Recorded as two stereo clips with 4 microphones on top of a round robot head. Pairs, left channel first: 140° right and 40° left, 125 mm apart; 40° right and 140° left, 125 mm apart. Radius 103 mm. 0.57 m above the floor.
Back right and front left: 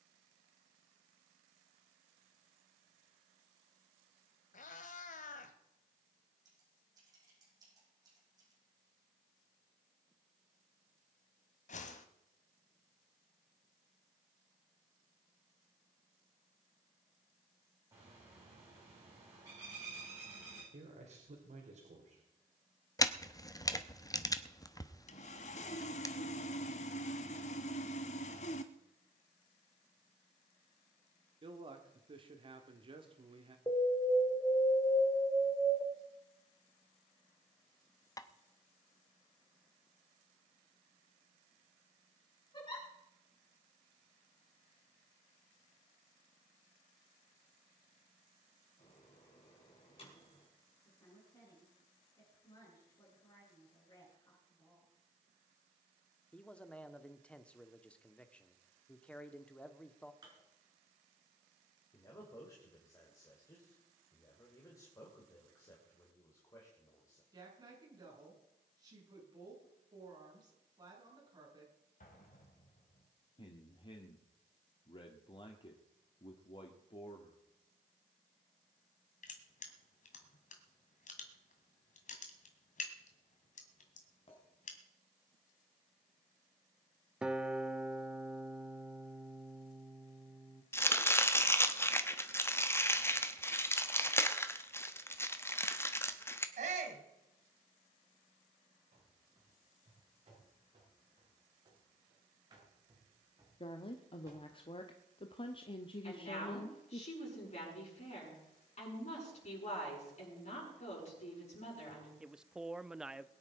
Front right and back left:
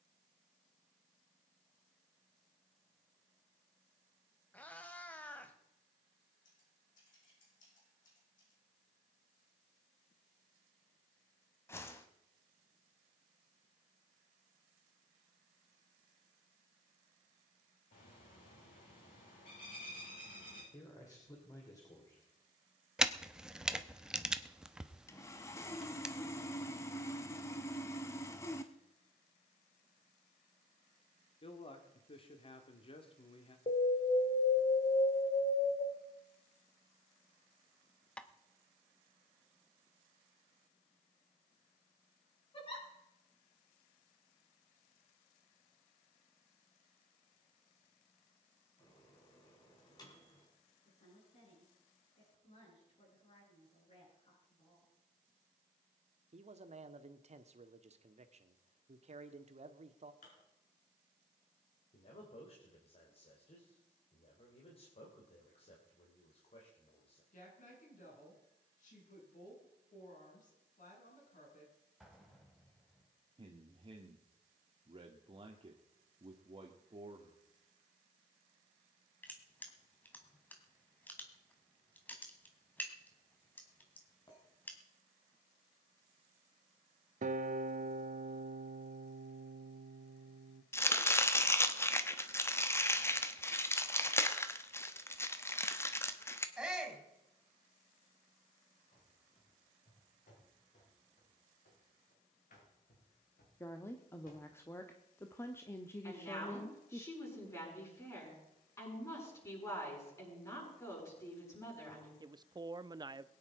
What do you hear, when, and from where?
4.5 s a cat meowing: 120° right, 1.2 m
6.5 s scissors: 20° right, 8 m
11.7 s a whoosh: 110° right, 1.0 m
17.9 s a bird: 25° right, 8.5 m
20.7 s a man speaking: 25° left, 3 m
23.0 s a camera shutter: 140° right, 1.1 m
25.1 s sawing: 105° right, 0.6 m
31.4 s a man speaking: straight ahead, 1.5 m
33.7 s an alarm: 75° right, 2.5 m
38.2 s tapping: 115° right, 1.1 m
42.5 s a giggle: 85° right, 7 m
48.8 s a microwave: 100° right, 5 m
50.9 s a woman speaking: 80° right, 6.5 m
56.3 s a man speaking: 140° left, 1.4 m
60.2 s dishes clattering: 20° right, 5.5 m
61.9 s a man speaking: 75° right, 3 m
67.3 s a woman speaking: 20° right, 7 m
72.0 s an explosion: 130° right, 3 m
73.4 s a man speaking: straight behind, 1.5 m
79.2 s crushing: 115° right, 1.9 m
84.3 s a clink: 100° right, 4 m
87.2 s a guitar: 125° left, 0.8 m
90.7 s chopping: 90° right, 1.2 m
96.6 s a shout: 55° left, 3 m
98.9 s running footsteps: 5° right, 8 m; by 104.5 s 30° right, 5.5 m
103.6 s a woman speaking: 105° right, 1.1 m
106.0 s a woman speaking: 105° right, 8 m
112.2 s a man speaking: 120° left, 0.7 m